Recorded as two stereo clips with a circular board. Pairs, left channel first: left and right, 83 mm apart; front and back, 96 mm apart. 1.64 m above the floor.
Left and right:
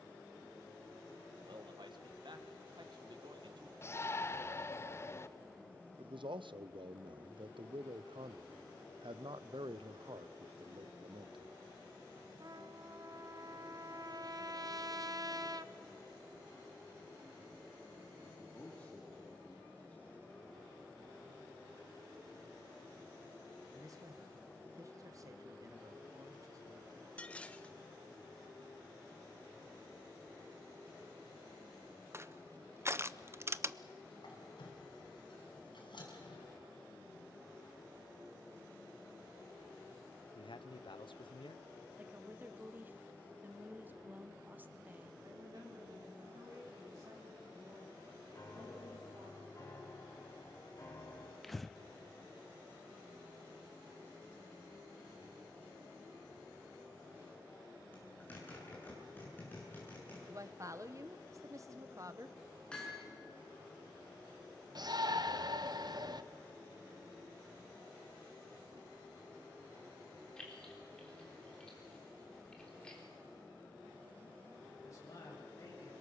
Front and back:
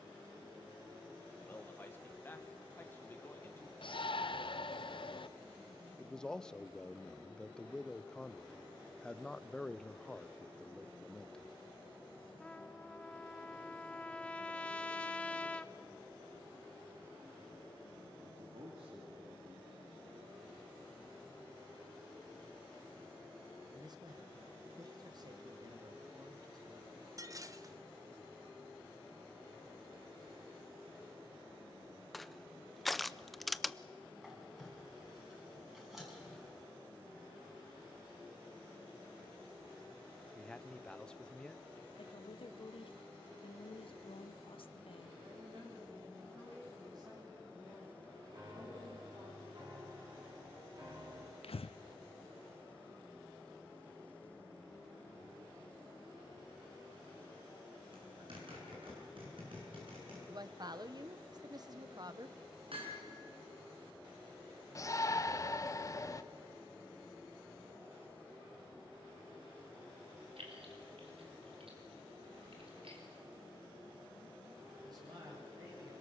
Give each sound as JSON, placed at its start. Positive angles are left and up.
{"t": 1.4, "sound": "a man speaking", "azimuth_deg": -70, "distance_m": 2.0}
{"t": 3.8, "sound": "a shout", "azimuth_deg": 30, "distance_m": 0.9}
{"t": 6.0, "sound": "a man speaking", "azimuth_deg": -85, "distance_m": 0.6}
{"t": 12.4, "sound": "a trumpet", "azimuth_deg": -75, "distance_m": 0.8}
{"t": 18.2, "sound": "a man speaking", "azimuth_deg": 160, "distance_m": 3.0}
{"t": 23.7, "sound": "a man speaking", "azimuth_deg": -135, "distance_m": 1.4}
{"t": 27.2, "sound": "dishes clattering", "azimuth_deg": 155, "distance_m": 0.8}
{"t": 32.1, "sound": "crushing", "azimuth_deg": -90, "distance_m": 0.5}
{"t": 34.2, "sound": "a squeak", "azimuth_deg": 95, "distance_m": 5.0}
{"t": 40.4, "sound": "a man speaking", "azimuth_deg": 80, "distance_m": 1.1}
{"t": 42.0, "sound": "a woman speaking", "azimuth_deg": -25, "distance_m": 1.2}
{"t": 45.2, "sound": "a woman speaking", "azimuth_deg": -135, "distance_m": 10.0}
{"t": 48.3, "sound": "a piano", "azimuth_deg": 135, "distance_m": 4.0}
{"t": 51.4, "sound": "breathing", "azimuth_deg": 0, "distance_m": 0.6}
{"t": 57.9, "sound": "a zipper", "azimuth_deg": 155, "distance_m": 7.5}
{"t": 60.3, "sound": "a woman speaking", "azimuth_deg": -140, "distance_m": 0.9}
{"t": 62.7, "sound": "hammering", "azimuth_deg": 170, "distance_m": 6.0}
{"t": 64.8, "sound": "a shout", "azimuth_deg": -55, "distance_m": 1.1}
{"t": 70.4, "sound": "keys jangling", "azimuth_deg": 170, "distance_m": 4.0}
{"t": 74.8, "sound": "a man speaking", "azimuth_deg": 135, "distance_m": 9.0}